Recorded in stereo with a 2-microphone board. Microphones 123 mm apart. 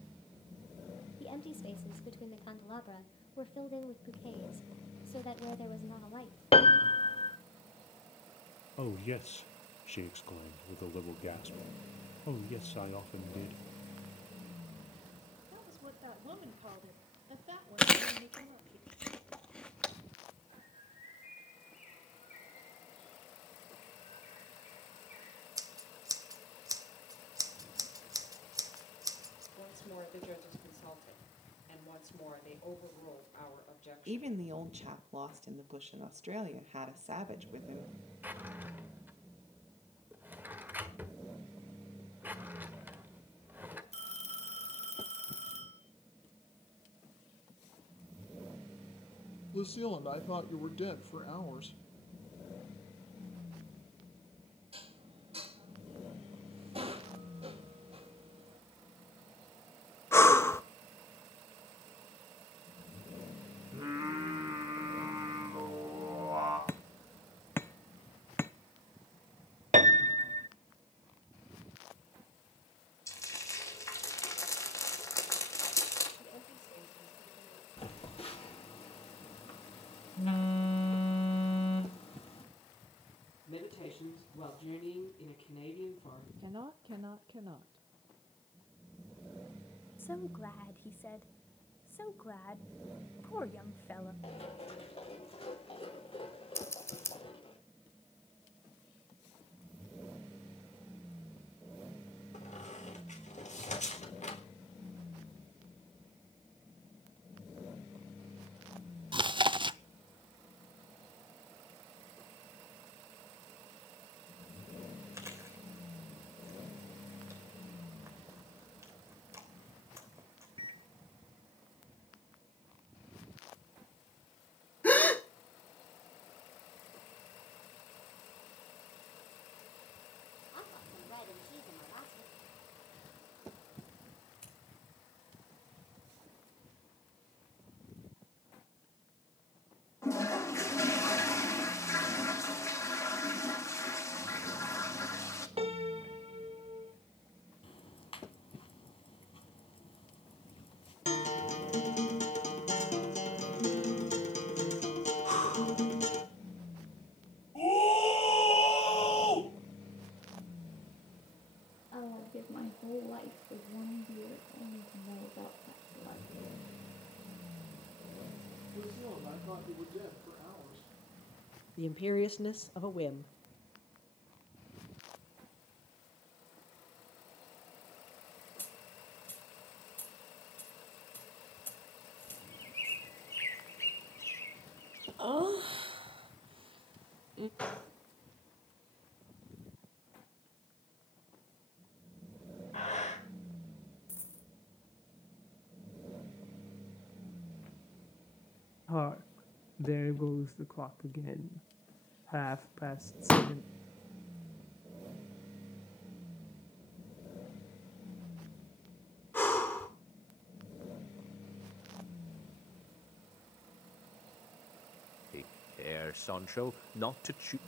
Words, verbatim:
The empty spaces between the candelabra were filled in with bouquets, so that where there was not a light... Oh, yes, she exclaimed with a little gasp. Oh, yes, I often did. That was what that woman called it. A fat one didn't make him up. Once more, the judges consulted, and once more they overruled our objection. Even the old chap lost in the bush in Australia had a savage with him. Lucille and I thought you were dead for hours. Meditations while journeying in a Canadian forest. Cannot, cannot, cannot. So glad, he said. So glad. Poor young fella. The imperiousness of a whim. Oh. Mm. Hark, there goes the clock again. Half past seven. Take care, Sancho, not to chew.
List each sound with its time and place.
1.2 s a woman speaking: 45° left (ahead or behind), 2.5 m
6.5 s a piano: 55° left (ahead or behind), 0.7 m
8.8 s a man speaking: 65° left (ahead or behind), 0.9 m
15.5 s a woman speaking: 70° right (ahead or behind), 2.5 m
17.8 s chewing: 10° left (ahead or behind), 1.2 m
20.5 s a bird: 75° left (ahead or behind), 5.5 m
25.6 s scissors: 30° right (ahead or behind), 1.3 m
29.6 s a woman speaking: 85° left, 5 m
34.1 s a woman speaking: 65° right (ahead or behind), 1.9 m
38.2 s a drawer: 15° right (ahead or behind), 1.6 m
43.9 s a phone ringing: 60° left (ahead or behind), 3 m
49.5 s a woman speaking: 55° left (ahead or behind), 1.4 m
54.7 s dishes clattering: 50° right (ahead or behind), 1.6 m
60.1 s breathing: 20° left (ahead or behind), 1.0 m
63.7 s singing: 30° right (ahead or behind), 6.5 m
66.7 s hammering: 20° left (ahead or behind), 0.8 m
69.7 s a piano: 85° right, 0.6 m
73.1 s frying: 25° left (ahead or behind), 3.5 m
76.2 s a woman speaking: 85° left, 8 m
77.8 s a phone buzzing: 55° left (ahead or behind), 3.5 m
83.5 s a woman speaking: 50° left (ahead or behind), 8.5 m
86.4 s a woman speaking: 40° right (ahead or behind), 0.8 m
90.0 s a woman speaking: 15° left (ahead or behind), 1.1 m
94.2 s running footsteps: 60° left (ahead or behind), 7 m; by 97.5 s 45° left (ahead or behind), 7.5 m
96.5 s scissors: 20° left (ahead or behind), 2 m
102.3 s a squeak: 75° left (ahead or behind), 3.5 m
109.1 s chewing: 40° right (ahead or behind), 0.5 m
115.1 s chewing: 25° right (ahead or behind), 3.5 m
120.6 s a microwave: 45° right (ahead or behind), 1.1 m
124.8 s a gasp: 15° left (ahead or behind), 0.8 m
130.5 s a woman speaking: 45° left (ahead or behind), 4.5 m
134.4 s scissors: 5° left (ahead or behind), 5.5 m
140.0 s a toilet flushing: 25° left (ahead or behind), 1.7 m
145.6 s a piano: 50° right (ahead or behind), 0.8 m
147.6 s ticking: 50° left (ahead or behind), 2 m
151.1 s a guitar: 80° left, 1.8 m
155.2 s breathing: 85° left, 9 m
157.6 s a scream: 60° left (ahead or behind), 9 m
161.9 s a woman speaking: 60° left (ahead or behind), 3 m
168.7 s a woman speaking: 45° right (ahead or behind), 4.5 m
171.8 s a woman speaking: 50° left (ahead or behind), 1.1 m
178.6 s a dropped coin: 15° left (ahead or behind), 1.9 m
182.3 s a bird: 20° left (ahead or behind), 1.0 m
185.2 s laughter: 45° right (ahead or behind), 0.5 m
187.6 s a gunshot: 10° left (ahead or behind), 1.7 m
192.7 s breathing: 70° left (ahead or behind), 3.5 m
194.1 s a dropped coin: 20° left (ahead or behind), 1.2 m
198.9 s a woman speaking: 20° left (ahead or behind), 0.6 m
203.3 s a pop: 10° left (ahead or behind), 0.5 m
209.3 s breathing: 15° left (ahead or behind), 3 m
215.3 s a man speaking: 20° left (ahead or behind), 0.5 m